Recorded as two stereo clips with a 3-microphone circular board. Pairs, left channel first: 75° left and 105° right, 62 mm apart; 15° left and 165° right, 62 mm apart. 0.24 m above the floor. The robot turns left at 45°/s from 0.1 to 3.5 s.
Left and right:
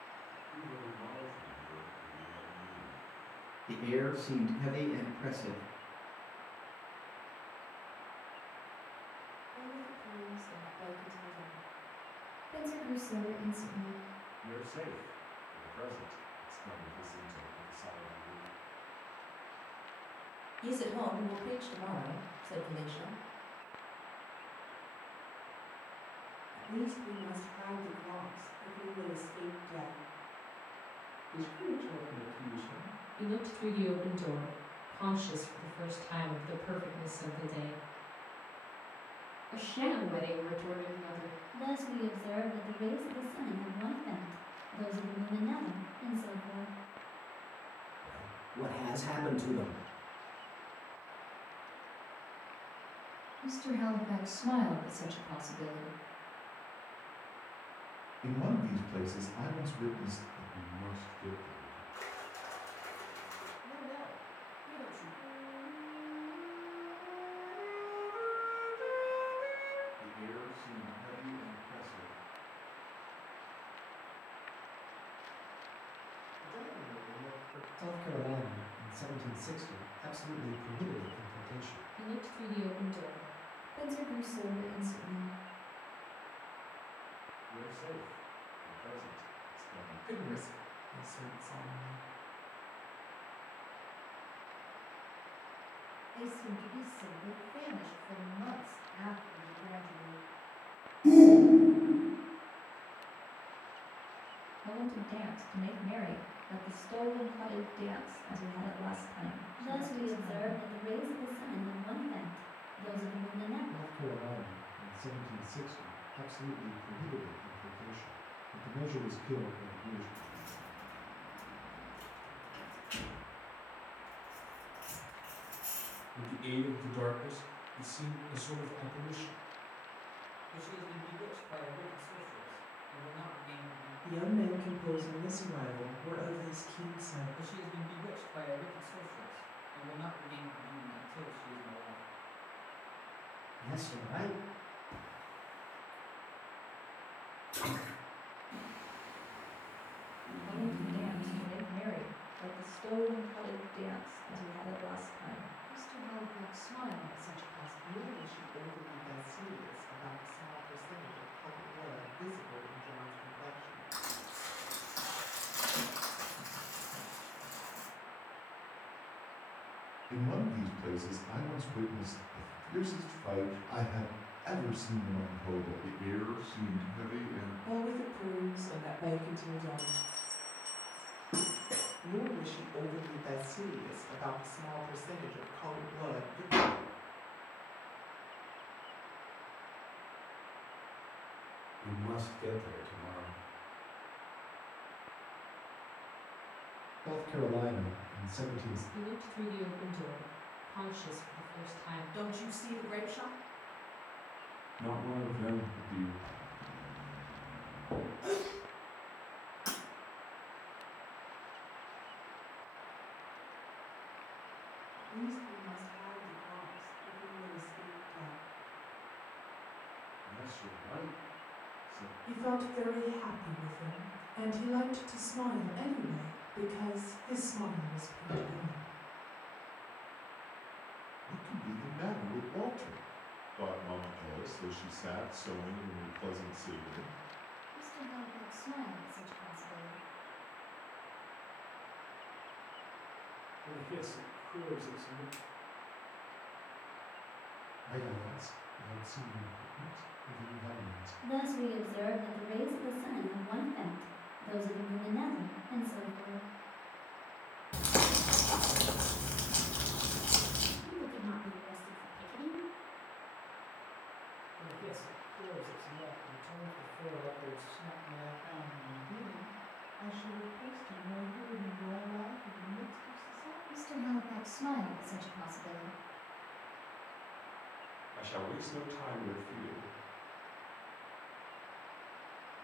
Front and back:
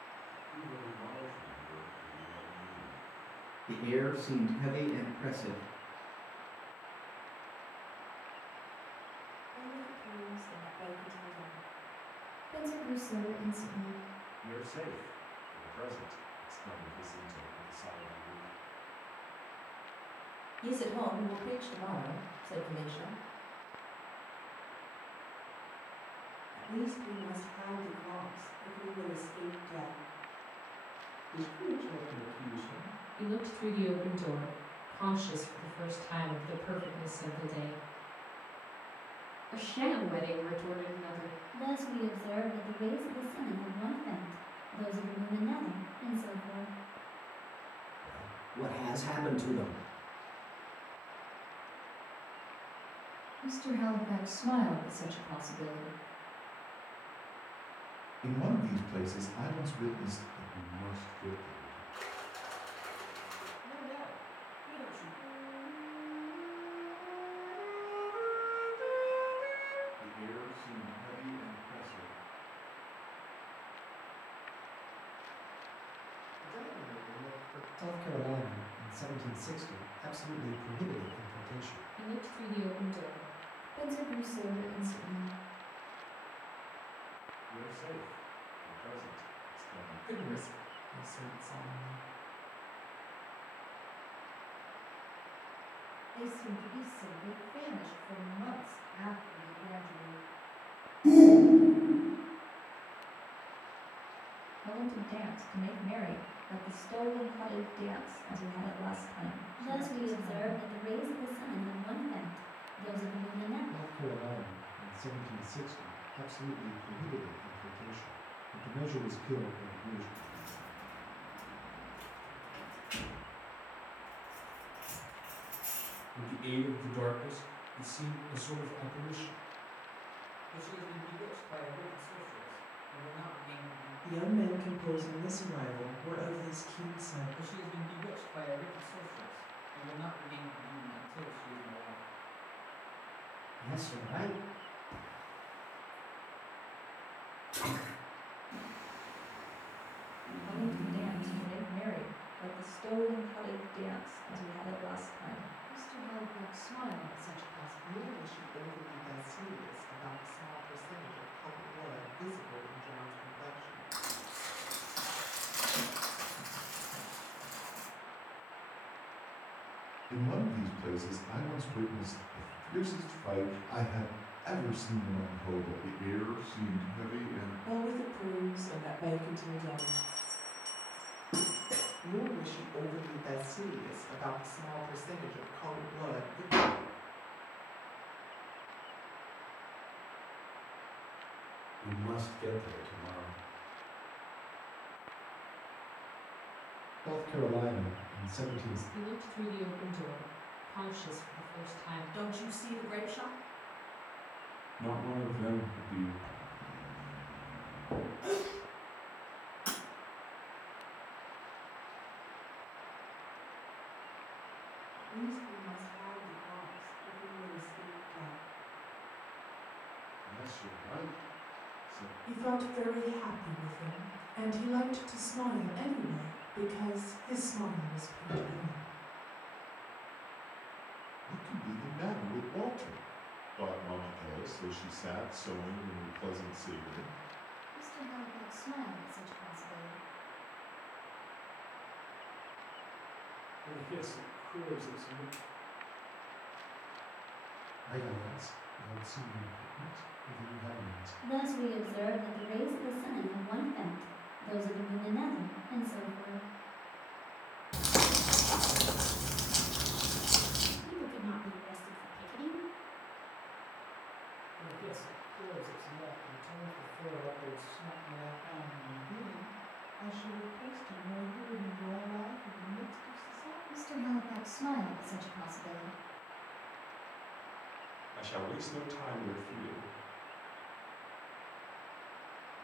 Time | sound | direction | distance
0.5 | a man speaking | 165° right | 1.6 m
3.7 | a man speaking | 160° left | 1.6 m
9.5 | a woman speaking | 165° right | 1.7 m
12.5 | a woman speaking | 150° right | 1.6 m
14.4 | a man speaking | 105° right | 1.2 m
20.6 | a woman speaking | 10° right | 1.0 m
26.5 | a woman speaking | 55° left | 1.1 m
31.3 | a man speaking | 65° left | 1.0 m
33.2 | a woman speaking | 155° right | 1.8 m
39.5 | a woman speaking | 120° left | 1.6 m
41.5 | a woman speaking | 20° left | 1.0 m
48.0 | a man speaking | 110° right | 1.0 m
53.4 | a woman speaking | straight behind | 1.2 m
58.2 | a man speaking | 125° left | 1.0 m
60.5 | a man speaking | 110° left | 1.8 m
61.9 | a splash | 100° left | 0.6 m
63.6 | a man speaking | 85° left | 1.9 m
65.2 | a flute | 140° left | 0.6 m
70.0 | a man speaking | 10° left | 1.1 m
76.4 | a man speaking | 110° left | 1.8 m
77.8 | a man speaking | 125° left | 1.1 m
82.0 | a woman speaking | 150° right | 1.1 m
83.8 | a woman speaking | 5° right | 1.6 m
87.5 | a man speaking | 120° left | 0.9 m
90.0 | a woman speaking | 175° right | 1.7 m
96.1 | a woman speaking | 165° right | 1.2 m
101.0 | a shout | 130° left | 1.6 m
104.6 | a woman speaking | 145° right | 1.2 m
109.6 | a woman speaking | 115° left | 1.2 m
113.7 | a man speaking | 160° right | 1.5 m
120.2 | keys jangling | 135° left | 1.6 m
126.1 | a man speaking | 175° right | 1.6 m
130.5 | a man speaking | 10° right | 1.5 m
134.0 | a woman speaking | 60° right | 1.2 m
137.3 | a man speaking | 150° right | 1.5 m
143.6 | a man speaking | 170° left | 1.8 m
144.9 | a splash | 130° left | 1.8 m
148.5 | singing | 145° right | 0.6 m
150.5 | a woman speaking | 120° left | 1.0 m
155.7 | a woman speaking | 160° left | 1.8 m
157.8 | a woman speaking | 90° left | 1.1 m
163.9 | crushing | 100° left | 1.1 m
170.1 | a man speaking | 45° right | 1.0 m
175.8 | a man speaking | 30° right | 1.3 m
177.7 | a woman speaking | 130° right | 1.6 m
179.8 | a bell | 145° right | 0.7 m
182.0 | a woman speaking | 140° right | 1.7 m
186.5 | a clap | 140° right | 1.3 m
191.8 | a man speaking | 95° left | 1.9 m
197.1 | a man speaking | 35° left | 1.1 m
198.9 | a woman speaking | 150° right | 1.7 m
202.1 | a woman speaking | 125° left | 1.7 m
204.8 | a man speaking | 90° right | 1.2 m
206.2 | writing | 65° left | 1.0 m
208.2 | a sneeze | 150° right | 0.9 m
209.7 | breaking glass | 75° left | 1.5 m
215.0 | a woman speaking | 80° left | 1.9 m
220.2 | a man speaking | 110° right | 1.1 m
222.3 | a woman speaking | 110° left | 2.0 m
228.3 | a piano | 80° left | 2.0 m
231.3 | a man speaking | 145° right | 1.0 m
237.8 | a woman speaking | 115° left | 1.6 m
243.7 | a man speaking | 45° right | 1.1 m
245.3 | a finger snap | 5° right | 1.2 m
247.8 | a man speaking | 110° left | 2.0 m
251.2 | a woman speaking | 55° left | 1.1 m
257.7 | crumpling | 100° left | 0.5 m
260.9 | a woman speaking | 80° right | 1.0 m
264.6 | a man speaking | 135° right | 2.0 m
268.1 | a woman speaking | 90° right | 1.0 m
273.7 | a woman speaking | 155° left | 1.1 m
278.1 | a man speaking | 100° left | 1.2 m